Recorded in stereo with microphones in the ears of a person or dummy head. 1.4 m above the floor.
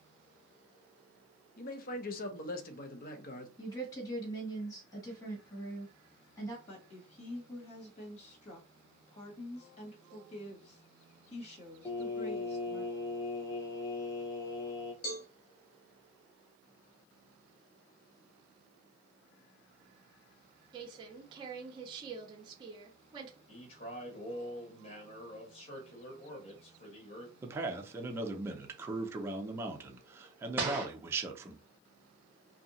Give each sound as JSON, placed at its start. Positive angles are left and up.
{"t": 1.6, "sound": "a man speaking", "side_deg": 50, "distance_m": 0.7}
{"t": 3.6, "sound": "a woman speaking", "side_deg": 25, "distance_m": 1.9}
{"t": 6.7, "sound": "a woman speaking", "side_deg": 40, "distance_m": 1.6}
{"t": 11.8, "sound": "singing", "side_deg": 25, "distance_m": 0.8}
{"t": 15.0, "sound": "a cowbell", "side_deg": 45, "distance_m": 0.5}
{"t": 20.7, "sound": "a woman speaking", "side_deg": -25, "distance_m": 0.8}
{"t": 23.5, "sound": "a man speaking", "side_deg": 35, "distance_m": 1.5}
{"t": 27.4, "sound": "a man speaking", "side_deg": -10, "distance_m": 0.6}
{"t": 30.6, "sound": "a gunshot", "side_deg": -10, "distance_m": 0.6}